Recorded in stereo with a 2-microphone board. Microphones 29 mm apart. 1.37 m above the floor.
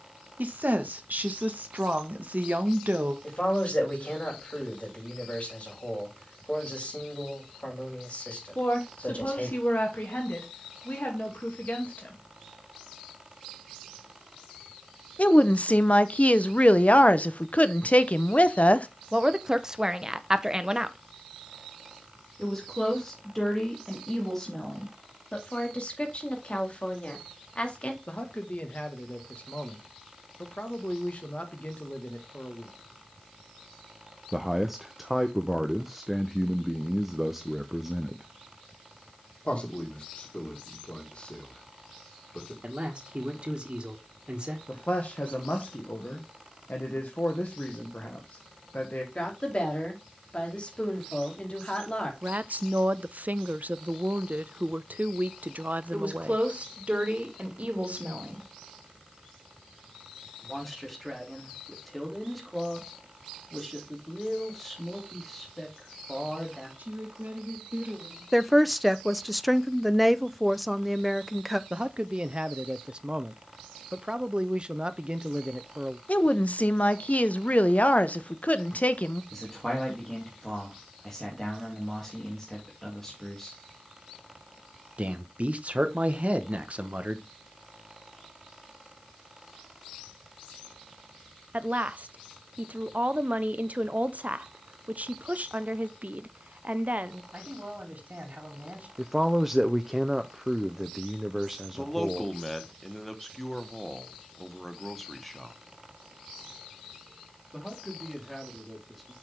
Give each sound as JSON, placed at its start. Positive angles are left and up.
{"t": 0.4, "sound": "a woman speaking", "side_deg": -80, "distance_m": 1.4}
{"t": 3.2, "sound": "a man speaking", "side_deg": 50, "distance_m": 5.0}
{"t": 8.6, "sound": "a woman speaking", "side_deg": 70, "distance_m": 2.5}
{"t": 15.2, "sound": "a woman speaking", "side_deg": 55, "distance_m": 0.7}
{"t": 19.1, "sound": "a woman speaking", "side_deg": -20, "distance_m": 0.7}
{"t": 22.4, "sound": "a woman speaking", "side_deg": 10, "distance_m": 2.5}
{"t": 25.3, "sound": "a woman speaking", "side_deg": 45, "distance_m": 2.0}
{"t": 28.1, "sound": "a man speaking", "side_deg": 50, "distance_m": 1.6}
{"t": 34.3, "sound": "a man speaking", "side_deg": -5, "distance_m": 0.8}
{"t": 39.5, "sound": "a man speaking", "side_deg": 60, "distance_m": 1.9}
{"t": 42.6, "sound": "a man speaking", "side_deg": -50, "distance_m": 1.8}
{"t": 44.7, "sound": "a man speaking", "side_deg": 75, "distance_m": 1.5}
{"t": 49.1, "sound": "a woman speaking", "side_deg": 40, "distance_m": 3.0}
{"t": 52.2, "sound": "a woman speaking", "side_deg": -65, "distance_m": 0.6}
{"t": 55.9, "sound": "a woman speaking", "side_deg": -55, "distance_m": 2.0}
{"t": 60.4, "sound": "a man speaking", "side_deg": 0, "distance_m": 3.0}
{"t": 66.8, "sound": "a woman speaking", "side_deg": -65, "distance_m": 1.9}
{"t": 68.3, "sound": "a woman speaking", "side_deg": -5, "distance_m": 0.6}
{"t": 71.7, "sound": "a man speaking", "side_deg": -35, "distance_m": 0.5}
{"t": 76.1, "sound": "a woman speaking", "side_deg": 55, "distance_m": 0.7}
{"t": 79.3, "sound": "a man speaking", "side_deg": 15, "distance_m": 2.5}
{"t": 85.0, "sound": "a man speaking", "side_deg": -50, "distance_m": 1.0}
{"t": 91.5, "sound": "a woman speaking", "side_deg": -60, "distance_m": 0.7}
{"t": 97.3, "sound": "a man speaking", "side_deg": -55, "distance_m": 3.0}
{"t": 99.0, "sound": "a man speaking", "side_deg": -10, "distance_m": 0.5}
{"t": 101.7, "sound": "a man speaking", "side_deg": 5, "distance_m": 1.1}
{"t": 107.5, "sound": "a man speaking", "side_deg": 0, "distance_m": 2.5}